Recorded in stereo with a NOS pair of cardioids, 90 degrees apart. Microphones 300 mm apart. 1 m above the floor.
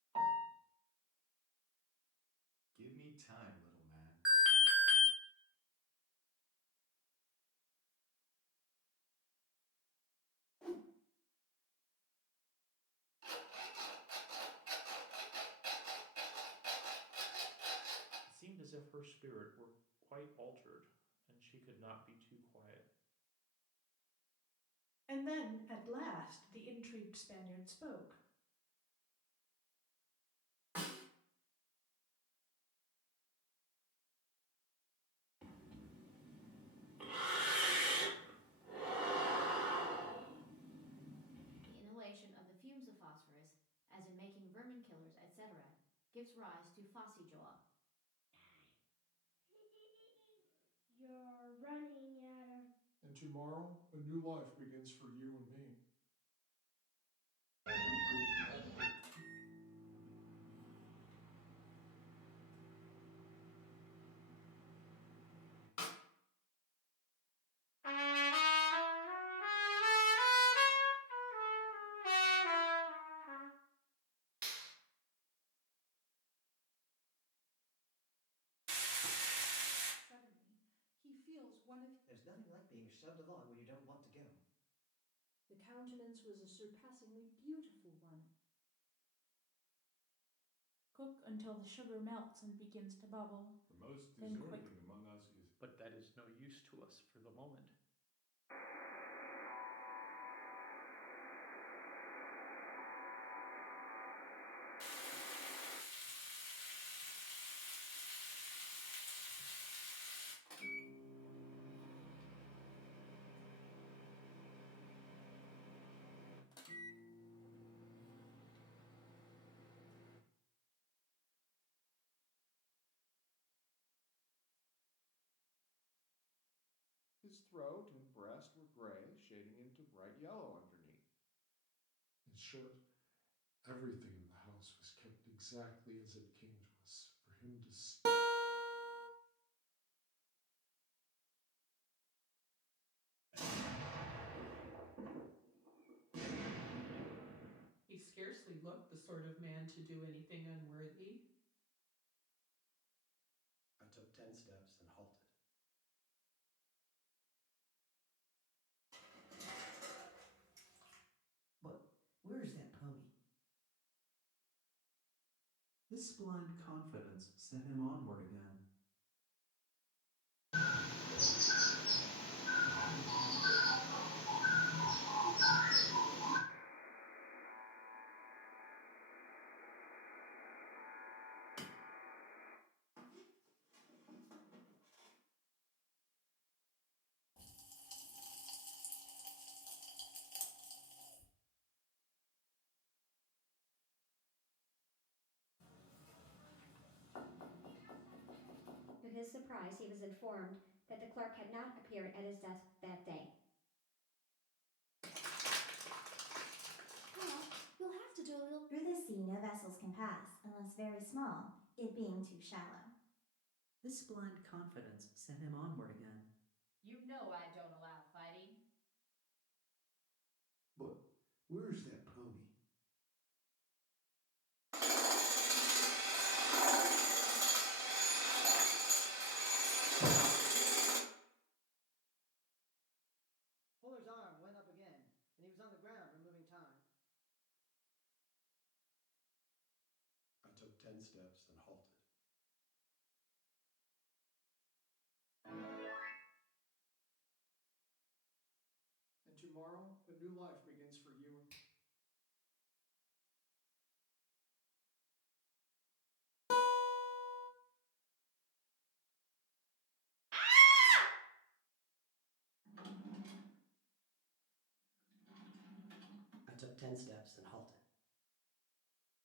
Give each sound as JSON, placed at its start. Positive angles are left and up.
{"t": 0.1, "sound": "a piano", "azimuth_deg": -20, "distance_m": 0.9}
{"t": 2.8, "sound": "a man speaking", "azimuth_deg": -65, "distance_m": 1.4}
{"t": 4.2, "sound": "an alarm", "azimuth_deg": 0, "distance_m": 1.4}
{"t": 10.6, "sound": "a whoosh", "azimuth_deg": 5, "distance_m": 0.7}
{"t": 13.2, "sound": "an alarm clock", "azimuth_deg": -50, "distance_m": 1.5}
{"t": 18.3, "sound": "a man speaking", "azimuth_deg": -25, "distance_m": 0.6}
{"t": 25.1, "sound": "a woman speaking", "azimuth_deg": 5, "distance_m": 1.5}
{"t": 30.8, "sound": "a snare drum", "azimuth_deg": -5, "distance_m": 1.8}
{"t": 35.4, "sound": "breathing", "azimuth_deg": -5, "distance_m": 1.4}
{"t": 41.6, "sound": "a woman speaking", "azimuth_deg": -10, "distance_m": 1.0}
{"t": 48.3, "sound": "a child speaking", "azimuth_deg": -20, "distance_m": 1.3}
{"t": 53.0, "sound": "a woman speaking", "azimuth_deg": -25, "distance_m": 1.6}
{"t": 57.7, "sound": "a scream", "azimuth_deg": -60, "distance_m": 1.5}
{"t": 59.0, "sound": "a microwave", "azimuth_deg": -20, "distance_m": 1.8}
{"t": 65.8, "sound": "a snare drum", "azimuth_deg": 60, "distance_m": 1.1}
{"t": 67.8, "sound": "a trumpet", "azimuth_deg": 30, "distance_m": 1.0}
{"t": 74.4, "sound": "a clap", "azimuth_deg": -30, "distance_m": 0.9}
{"t": 78.7, "sound": "frying", "azimuth_deg": -65, "distance_m": 1.6}
{"t": 80.0, "sound": "a woman speaking", "azimuth_deg": -20, "distance_m": 1.4}
{"t": 82.1, "sound": "a man speaking", "azimuth_deg": 25, "distance_m": 1.2}
{"t": 85.5, "sound": "a woman speaking", "azimuth_deg": -10, "distance_m": 1.4}
{"t": 91.0, "sound": "a woman speaking", "azimuth_deg": -10, "distance_m": 0.7}
{"t": 93.7, "sound": "a man speaking", "azimuth_deg": -5, "distance_m": 0.8}
{"t": 95.6, "sound": "a man speaking", "azimuth_deg": -5, "distance_m": 0.5}
{"t": 98.5, "sound": "a buzzer", "azimuth_deg": 10, "distance_m": 0.6}
{"t": 104.8, "sound": "frying", "azimuth_deg": 60, "distance_m": 1.2}
{"t": 110.5, "sound": "a microwave", "azimuth_deg": 5, "distance_m": 1.4}
{"t": 116.5, "sound": "a microwave", "azimuth_deg": 15, "distance_m": 0.5}
{"t": 127.2, "sound": "a man speaking", "azimuth_deg": 20, "distance_m": 0.5}
{"t": 132.3, "sound": "a man speaking", "azimuth_deg": -15, "distance_m": 1.0}
{"t": 138.1, "sound": "a guitar", "azimuth_deg": -40, "distance_m": 0.5}
{"t": 143.3, "sound": "an explosion", "azimuth_deg": -50, "distance_m": 1.2}
{"t": 147.9, "sound": "a woman speaking", "azimuth_deg": -10, "distance_m": 1.8}
{"t": 153.8, "sound": "a man speaking", "azimuth_deg": 0, "distance_m": 1.5}
{"t": 158.9, "sound": "cutlery clinking", "azimuth_deg": -10, "distance_m": 1.0}
{"t": 161.6, "sound": "a man speaking", "azimuth_deg": -5, "distance_m": 1.9}
{"t": 165.9, "sound": "a man speaking", "azimuth_deg": -55, "distance_m": 1.6}
{"t": 170.5, "sound": "a bird", "azimuth_deg": 20, "distance_m": 0.8}
{"t": 176.5, "sound": "a buzzer", "azimuth_deg": 30, "distance_m": 0.5}
{"t": 181.6, "sound": "breaking glass", "azimuth_deg": 0, "distance_m": 1.6}
{"t": 183.0, "sound": "a squeak", "azimuth_deg": -10, "distance_m": 1.2}
{"t": 187.4, "sound": "a pop", "azimuth_deg": 30, "distance_m": 0.8}
{"t": 195.6, "sound": "knocking", "azimuth_deg": 65, "distance_m": 1.2}
{"t": 199.0, "sound": "a woman speaking", "azimuth_deg": -20, "distance_m": 1.4}
{"t": 205.0, "sound": "crumpling", "azimuth_deg": -10, "distance_m": 1.5}
{"t": 207.2, "sound": "a woman speaking", "azimuth_deg": -25, "distance_m": 0.8}
{"t": 208.7, "sound": "a woman speaking", "azimuth_deg": 40, "distance_m": 1.0}
{"t": 213.8, "sound": "a man speaking", "azimuth_deg": -45, "distance_m": 0.8}
{"t": 216.8, "sound": "a woman speaking", "azimuth_deg": -60, "distance_m": 1.4}
{"t": 220.8, "sound": "a man speaking", "azimuth_deg": -10, "distance_m": 1.5}
{"t": 224.7, "sound": "hammering", "azimuth_deg": -10, "distance_m": 0.8}
{"t": 230.0, "sound": "a whoosh", "azimuth_deg": -10, "distance_m": 1.0}
{"t": 233.8, "sound": "a man speaking", "azimuth_deg": -60, "distance_m": 1.2}
{"t": 240.4, "sound": "a man speaking", "azimuth_deg": 65, "distance_m": 0.9}
{"t": 245.4, "sound": "a piano", "azimuth_deg": -15, "distance_m": 1.1}
{"t": 249.2, "sound": "a woman speaking", "azimuth_deg": 5, "distance_m": 1.7}
{"t": 251.5, "sound": "a finger snap", "azimuth_deg": -5, "distance_m": 1.6}
{"t": 256.5, "sound": "a guitar", "azimuth_deg": 70, "distance_m": 0.6}
{"t": 260.3, "sound": "a scream", "azimuth_deg": -60, "distance_m": 0.9}
{"t": 262.6, "sound": "a drawer", "azimuth_deg": -45, "distance_m": 1.6}
{"t": 266.5, "sound": "a man speaking", "azimuth_deg": -60, "distance_m": 0.6}